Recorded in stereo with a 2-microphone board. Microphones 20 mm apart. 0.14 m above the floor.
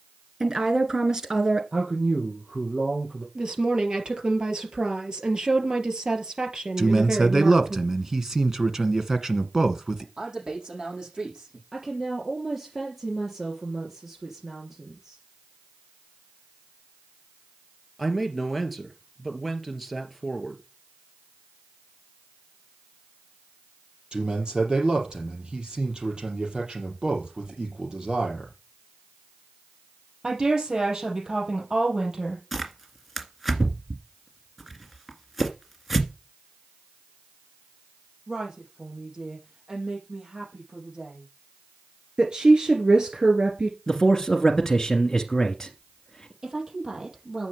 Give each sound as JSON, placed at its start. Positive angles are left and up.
{"t": 0.4, "sound": "a woman speaking", "side_deg": -35, "distance_m": 1.9}
{"t": 1.7, "sound": "a man speaking", "side_deg": -40, "distance_m": 3.5}
{"t": 3.4, "sound": "a woman speaking", "side_deg": -40, "distance_m": 3.0}
{"t": 6.8, "sound": "a man speaking", "side_deg": -25, "distance_m": 1.5}
{"t": 10.2, "sound": "a man speaking", "side_deg": -40, "distance_m": 6.5}
{"t": 11.7, "sound": "a woman speaking", "side_deg": -20, "distance_m": 3.0}
{"t": 18.0, "sound": "a man speaking", "side_deg": -5, "distance_m": 2.0}
{"t": 24.1, "sound": "a man speaking", "side_deg": -45, "distance_m": 5.0}
{"t": 30.2, "sound": "a woman speaking", "side_deg": -35, "distance_m": 4.0}
{"t": 32.5, "sound": "tearing paper", "side_deg": -5, "distance_m": 1.9}
{"t": 38.3, "sound": "a woman speaking", "side_deg": -35, "distance_m": 5.0}
{"t": 42.2, "sound": "a woman speaking", "side_deg": -45, "distance_m": 2.0}
{"t": 43.9, "sound": "a man speaking", "side_deg": 10, "distance_m": 1.8}
{"t": 46.4, "sound": "a woman speaking", "side_deg": -35, "distance_m": 5.0}